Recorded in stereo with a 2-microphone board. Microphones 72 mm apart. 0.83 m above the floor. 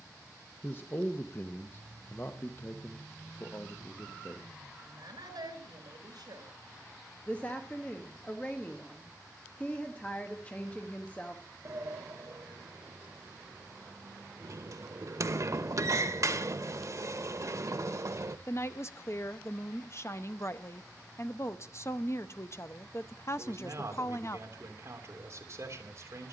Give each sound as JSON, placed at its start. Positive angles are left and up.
{"t": 0.6, "sound": "a man speaking", "side_deg": 30, "distance_m": 0.9}
{"t": 4.8, "sound": "a woman speaking", "side_deg": -80, "distance_m": 3.0}
{"t": 7.3, "sound": "a woman speaking", "side_deg": 20, "distance_m": 1.0}
{"t": 11.7, "sound": "a sliding door", "side_deg": -50, "distance_m": 0.7}
{"t": 18.5, "sound": "a woman speaking", "side_deg": 40, "distance_m": 0.7}
{"t": 23.4, "sound": "a man speaking", "side_deg": -45, "distance_m": 2.5}